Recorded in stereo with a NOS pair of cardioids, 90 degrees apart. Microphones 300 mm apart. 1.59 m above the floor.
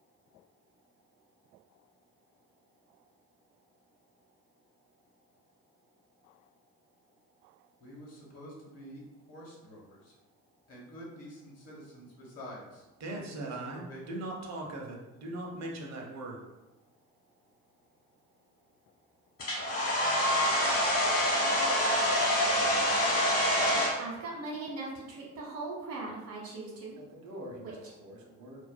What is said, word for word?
We were supposed to be horse drovers, and good, decent citizens besides. Dad, said I, do not talk of it. Do not mention that word. I've got money enough to treat the whole crowd if I choose to. At the door, which, of course, were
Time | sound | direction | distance
7.8 | a man speaking | 55° left | 1.0 m
13.0 | a man speaking | 60° right | 0.7 m
19.4 | a hair dryer | 45° left | 0.9 m
24.0 | a woman speaking | 65° right | 0.8 m
27.0 | a man speaking | 60° right | 0.7 m